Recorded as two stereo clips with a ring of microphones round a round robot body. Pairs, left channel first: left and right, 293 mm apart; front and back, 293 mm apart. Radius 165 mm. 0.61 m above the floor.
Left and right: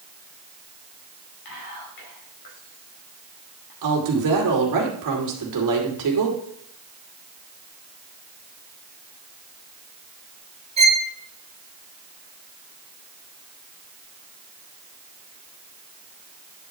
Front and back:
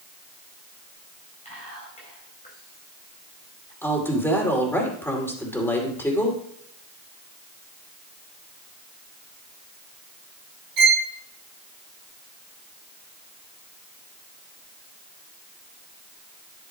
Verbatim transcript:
I'll do that all right, promised the delighted Tiggle.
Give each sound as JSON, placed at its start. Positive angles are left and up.
{"t": 1.4, "sound": "whispering", "azimuth_deg": 70, "distance_m": 4.0}
{"t": 3.8, "sound": "a woman speaking", "azimuth_deg": -80, "distance_m": 2.5}
{"t": 10.8, "sound": "a violin", "azimuth_deg": -160, "distance_m": 1.2}